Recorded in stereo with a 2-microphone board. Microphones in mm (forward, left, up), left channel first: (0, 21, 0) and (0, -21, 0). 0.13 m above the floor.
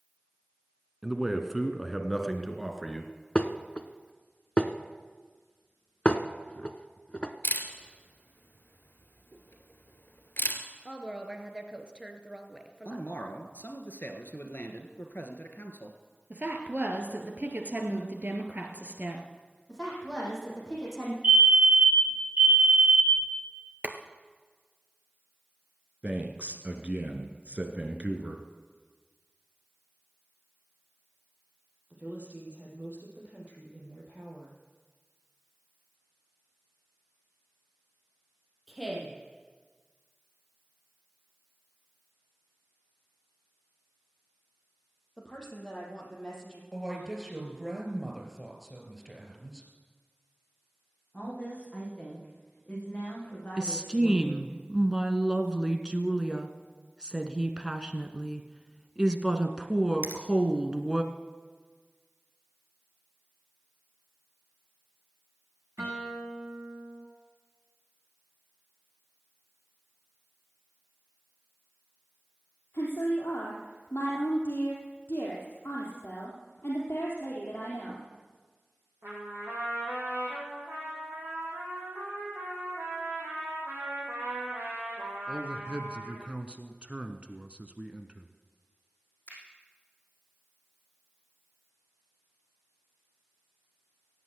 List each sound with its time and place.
1.0 s a man speaking: 15° right (ahead or behind), 1.4 m; by 3.1 s 10° left (ahead or behind), 2.0 m
3.4 s dishes clattering: 30° left (ahead or behind), 0.9 m
7.4 s a camera shutter: 50° left (ahead or behind), 2.5 m
10.8 s a woman speaking: 20° right (ahead or behind), 1.9 m
12.8 s a man speaking: 50° left (ahead or behind), 2.0 m
16.3 s a woman speaking: 45° right (ahead or behind), 2.5 m
19.7 s a woman speaking: 10° left (ahead or behind), 7 m
21.2 s a fire alarm: 45° right (ahead or behind), 3.5 m
23.8 s boiling: 35° right (ahead or behind), 1.2 m
26.0 s a man speaking: 35° right (ahead or behind), 2 m
31.9 s a woman speaking: 35° right (ahead or behind), 4.5 m
38.7 s a woman speaking: 5° right (ahead or behind), 4 m
45.2 s a woman speaking: 15° left (ahead or behind), 4 m
46.7 s a woman speaking: 10° right (ahead or behind), 3 m
51.1 s a woman speaking: 30° left (ahead or behind), 9 m
53.6 s a woman speaking: 20° right (ahead or behind), 1.3 m
60.0 s a finger snap: 40° right (ahead or behind), 1.9 m
65.8 s a guitar: 85° right, 8 m
72.7 s a woman speaking: 60° left (ahead or behind), 3.5 m
79.0 s a trumpet: 55° right (ahead or behind), 4.5 m
85.3 s a man speaking: 25° right (ahead or behind), 1.2 m
89.3 s a finger snap: 50° left (ahead or behind), 5.5 m